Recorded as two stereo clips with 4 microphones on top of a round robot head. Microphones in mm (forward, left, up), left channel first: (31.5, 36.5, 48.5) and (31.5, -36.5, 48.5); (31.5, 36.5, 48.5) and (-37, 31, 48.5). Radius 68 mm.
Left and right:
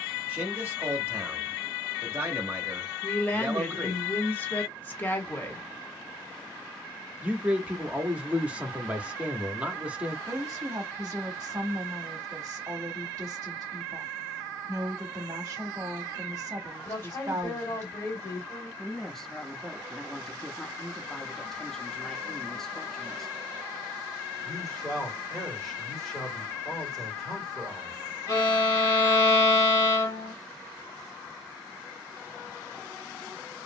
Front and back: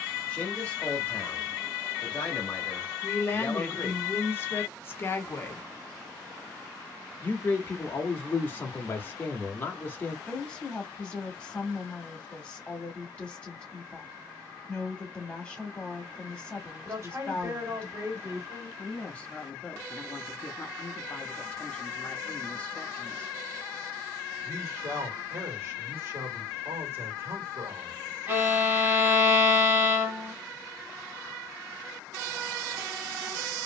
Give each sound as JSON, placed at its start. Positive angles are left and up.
{"t": 0.3, "sound": "a man speaking", "azimuth_deg": -50, "distance_m": 0.9}
{"t": 3.0, "sound": "a woman speaking", "azimuth_deg": 40, "distance_m": 1.6}
{"t": 7.2, "sound": "a man speaking", "azimuth_deg": -30, "distance_m": 0.9}
{"t": 10.3, "sound": "a woman speaking", "azimuth_deg": -60, "distance_m": 0.9}
{"t": 16.9, "sound": "a woman speaking", "azimuth_deg": 145, "distance_m": 2.0}
{"t": 18.8, "sound": "a woman speaking", "azimuth_deg": 15, "distance_m": 0.7}
{"t": 24.4, "sound": "a man speaking", "azimuth_deg": 175, "distance_m": 1.9}
{"t": 28.3, "sound": "a violin", "azimuth_deg": 130, "distance_m": 1.9}